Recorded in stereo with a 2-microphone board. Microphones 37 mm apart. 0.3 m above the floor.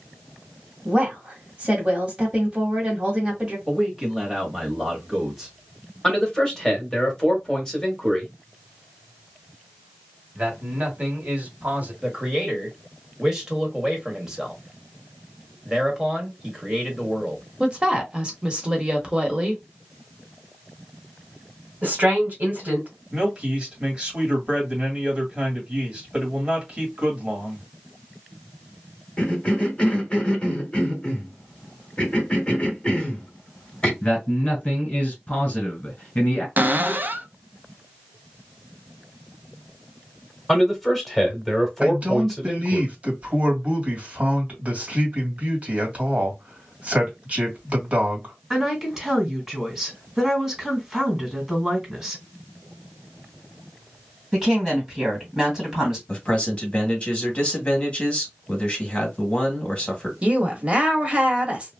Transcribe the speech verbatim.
Well, said Will, stepping forward and holding up a drink. We can let out my lot of goats. Under the first head, there are four points of inquiry. That nothing is positive. The creator wished to look away from himself. Thereupon, he created the world. What's that? Asked Miss Lydia politely. A strange incident. Milk yeast makes sweeter bread than any other kind of yeast, but it will not keep good long. That nothing is positive in the... Under the first head, there are four points of inquiry. I don't believe the poor booby found the Sleeping Beauty at all, said Jip the dog. And I can tell you, Joyce, that I was confounded at the likeness. The king then appeared, mounted upon his... Of present advantages or disadvantages, whether she had the one or suffered. You have now had a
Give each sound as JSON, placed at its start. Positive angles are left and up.
{"t": 0.8, "sound": "a woman speaking", "side_deg": -25, "distance_m": 1.6}
{"t": 3.7, "sound": "a man speaking", "side_deg": -5, "distance_m": 1.6}
{"t": 6.0, "sound": "a man speaking", "side_deg": 15, "distance_m": 1.6}
{"t": 10.3, "sound": "a man speaking", "side_deg": -40, "distance_m": 1.5}
{"t": 12.0, "sound": "a man speaking", "side_deg": -15, "distance_m": 1.1}
{"t": 17.6, "sound": "a woman speaking", "side_deg": -25, "distance_m": 1.0}
{"t": 21.8, "sound": "a woman speaking", "side_deg": -45, "distance_m": 1.8}
{"t": 23.1, "sound": "a man speaking", "side_deg": -25, "distance_m": 1.9}
{"t": 29.2, "sound": "a cough", "side_deg": 25, "distance_m": 1.5}
{"t": 34.0, "sound": "a man speaking", "side_deg": 40, "distance_m": 1.9}
{"t": 36.6, "sound": "a cupboard door", "side_deg": -55, "distance_m": 0.5}
{"t": 40.5, "sound": "a man speaking", "side_deg": 10, "distance_m": 1.1}
{"t": 41.8, "sound": "a man speaking", "side_deg": -35, "distance_m": 1.8}
{"t": 48.5, "sound": "a woman speaking", "side_deg": -15, "distance_m": 2.0}
{"t": 54.3, "sound": "a woman speaking", "side_deg": -15, "distance_m": 2.0}
{"t": 56.1, "sound": "a man speaking", "side_deg": 35, "distance_m": 1.2}
{"t": 60.2, "sound": "a woman speaking", "side_deg": -30, "distance_m": 1.1}